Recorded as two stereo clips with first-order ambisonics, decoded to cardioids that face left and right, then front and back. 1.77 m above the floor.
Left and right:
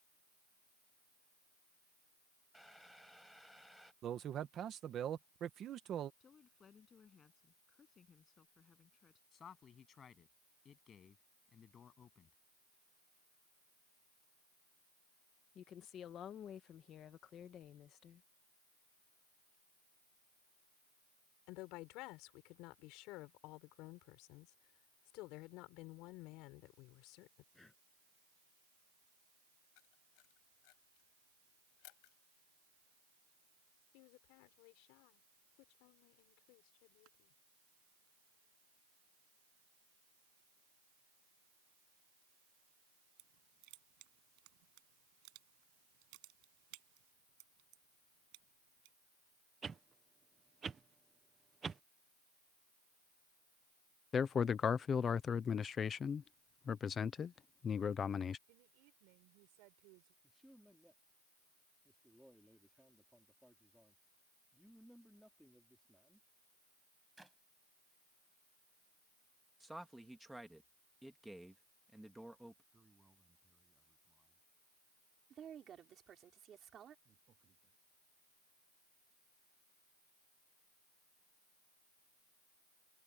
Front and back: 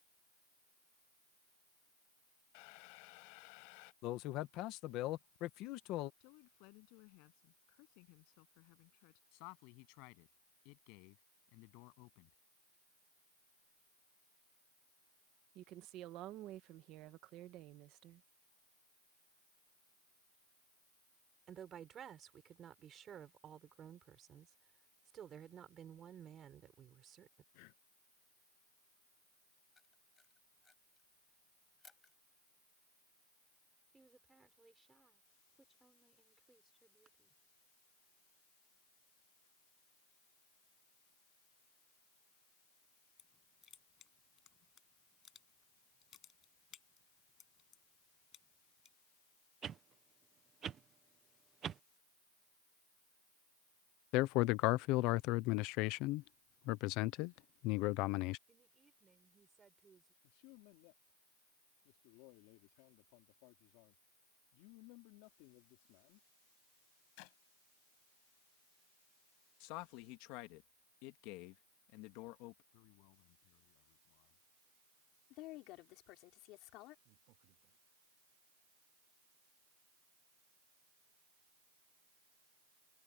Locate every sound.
2.5 s boiling: straight ahead
4.0 s a man speaking: 35° right
6.2 s a woman speaking: 20° left
9.3 s a man speaking: 25° left
15.6 s a woman speaking: 145° left
21.5 s a woman speaking: 120° left
27.5 s breathing: 10° left
29.8 s a camera shutter: 80° left
33.9 s a woman speaking: 100° left
37.0 s crushing: 120° right
43.2 s crushing: 70° right
49.6 s a whoosh: 150° right
54.1 s a man speaking: 20° left
58.5 s a woman speaking: 110° right
60.2 s a man speaking: straight ahead
67.2 s a clap: 5° right
69.6 s a man speaking: 5° right
72.7 s a man speaking: 10° right
75.3 s a woman speaking: 30° right
77.0 s a man speaking: 155° right